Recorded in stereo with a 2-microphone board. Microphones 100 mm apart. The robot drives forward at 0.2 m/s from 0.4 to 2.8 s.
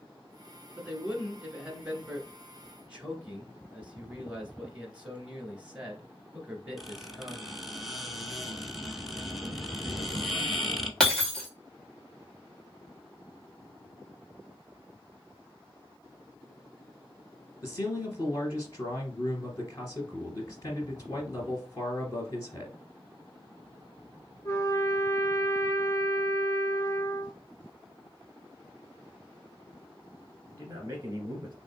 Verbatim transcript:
But they wouldn't if it hadn't been for... Choking, as he realized what he had so nearly said, Hooker bit his tongue. The ceiling of the largest drawing room of the Casa Gould extended its white level far above his head. Did not make any movement.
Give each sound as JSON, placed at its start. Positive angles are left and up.
{"t": 0.8, "sound": "a man speaking", "side_deg": -15, "distance_m": 1.5}
{"t": 6.8, "sound": "a squeak", "side_deg": -5, "distance_m": 0.8}
{"t": 11.0, "sound": "breaking glass", "side_deg": 5, "distance_m": 2.5}
{"t": 17.6, "sound": "a man speaking", "side_deg": 30, "distance_m": 2.0}
{"t": 24.4, "sound": "a trumpet", "side_deg": 30, "distance_m": 0.8}
{"t": 30.5, "sound": "a man speaking", "side_deg": -25, "distance_m": 1.6}